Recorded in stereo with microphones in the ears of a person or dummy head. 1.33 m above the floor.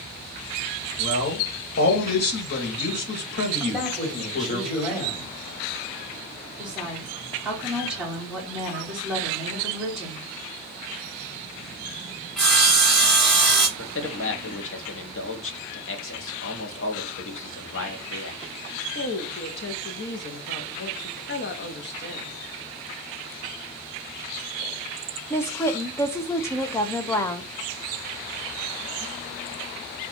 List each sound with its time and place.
1.0 s a man speaking: 50° left (ahead or behind), 1.0 m
3.6 s a man speaking: centre (ahead or behind), 1.5 m
6.6 s a woman speaking: 5° left (ahead or behind), 1.3 m
12.4 s sawing: centre (ahead or behind), 0.6 m
13.8 s a man speaking: 60° left (ahead or behind), 0.7 m
18.9 s a woman speaking: 50° left (ahead or behind), 0.6 m
25.3 s a woman speaking: 20° left (ahead or behind), 0.5 m